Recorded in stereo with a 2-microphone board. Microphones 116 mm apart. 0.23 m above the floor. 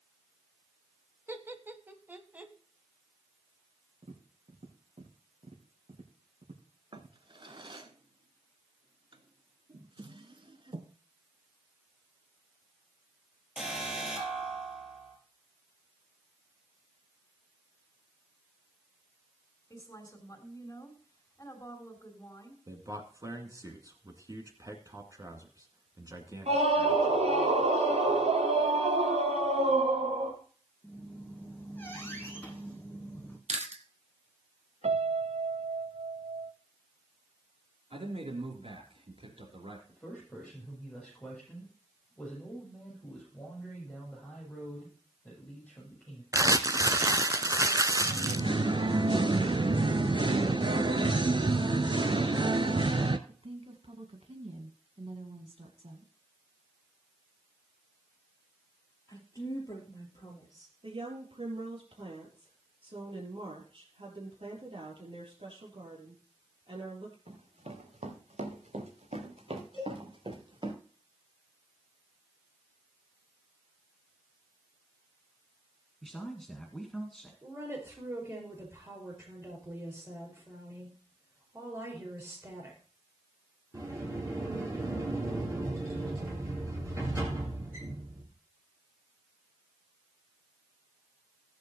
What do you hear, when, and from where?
1.3 s laughter: 20° right (ahead or behind), 1.0 m; by 2.5 s 10° right (ahead or behind), 1.3 m
4.0 s tapping: 65° right (ahead or behind), 5 m
6.9 s a drawer: 45° right (ahead or behind), 1.1 m
13.6 s an alarm: 5° right (ahead or behind), 4 m
19.7 s a woman speaking: 30° left (ahead or behind), 3 m
22.7 s a man speaking: 30° right (ahead or behind), 2.5 m
26.5 s a scream: 70° right (ahead or behind), 4.5 m
30.8 s a squeak: 15° left (ahead or behind), 1.7 m
33.5 s chewing: 75° right (ahead or behind), 1.6 m
34.8 s a piano: 65° right (ahead or behind), 0.6 m
37.9 s a man speaking: 55° right (ahead or behind), 3.5 m
39.9 s a man speaking: 15° left (ahead or behind), 8 m
46.3 s crumpling: 30° right (ahead or behind), 0.7 m
48.0 s singing: 45° right (ahead or behind), 0.7 m
53.3 s a woman speaking: 55° right (ahead or behind), 1.8 m
59.1 s a woman speaking: 30° left (ahead or behind), 4.5 m
60.8 s a woman speaking: 50° right (ahead or behind), 4.5 m
67.3 s running footsteps: 65° right (ahead or behind), 3.5 m; by 70.7 s 40° right (ahead or behind), 4.5 m
69.7 s a cowbell: 45° left (ahead or behind), 9 m
76.0 s a man speaking: 5° left (ahead or behind), 2.0 m
77.4 s a woman speaking: 20° right (ahead or behind), 5 m
83.7 s a sliding door: 30° right (ahead or behind), 4 m